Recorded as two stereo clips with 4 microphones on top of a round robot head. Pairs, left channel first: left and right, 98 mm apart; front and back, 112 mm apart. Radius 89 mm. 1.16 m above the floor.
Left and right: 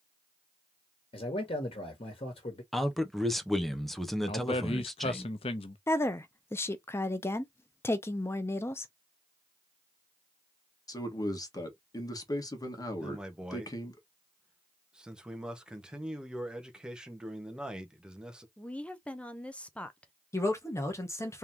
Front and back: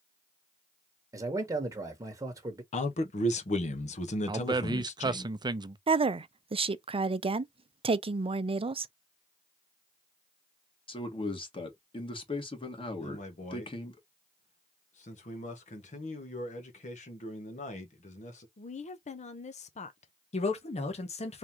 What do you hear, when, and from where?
1.1 s a man speaking: 125° left, 1.1 m
2.7 s a man speaking: straight ahead, 1.2 m
4.3 s a man speaking: 130° left, 0.6 m
5.9 s a woman speaking: 155° left, 0.6 m
10.9 s a man speaking: 40° left, 1.7 m
13.0 s a man speaking: 10° right, 1.5 m
18.6 s a woman speaking: 10° left, 0.8 m
20.3 s a man speaking: 30° left, 1.3 m